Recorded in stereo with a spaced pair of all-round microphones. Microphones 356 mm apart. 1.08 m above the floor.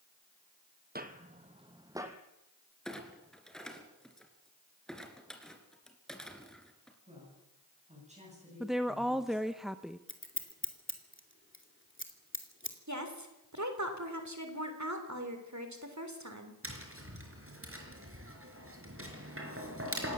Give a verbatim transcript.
But they were all very happy. Yes, but I thought perhaps you had worn out all your courage the first time.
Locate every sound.
0.9 s footsteps: 25° right (ahead or behind), 1.4 m; by 2.2 s 5° right (ahead or behind), 1.9 m
2.9 s a clunk: centre (ahead or behind), 2.5 m
7.1 s a man speaking: 20° right (ahead or behind), 9.5 m
8.6 s a woman speaking: centre (ahead or behind), 0.7 m
10.1 s scissors: 35° left (ahead or behind), 2.5 m
12.9 s a woman speaking: 50° right (ahead or behind), 3.5 m
16.6 s tapping: 40° right (ahead or behind), 4.5 m